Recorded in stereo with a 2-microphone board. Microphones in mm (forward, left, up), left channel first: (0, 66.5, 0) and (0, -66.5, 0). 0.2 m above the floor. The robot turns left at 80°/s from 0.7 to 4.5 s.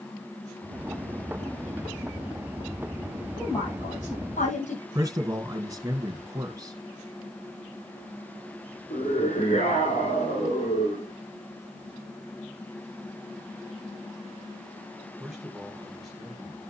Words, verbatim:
First of all, I dismembered the corpse. First of all, I dismembered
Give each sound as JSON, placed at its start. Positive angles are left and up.
{"t": 3.4, "sound": "a woman speaking", "azimuth_deg": 170, "distance_m": 8.5}
{"t": 5.0, "sound": "a man speaking", "side_deg": -25, "distance_m": 2.5}
{"t": 8.9, "sound": "a scream", "side_deg": 75, "distance_m": 9.5}
{"t": 15.2, "sound": "a man speaking", "side_deg": -5, "distance_m": 4.0}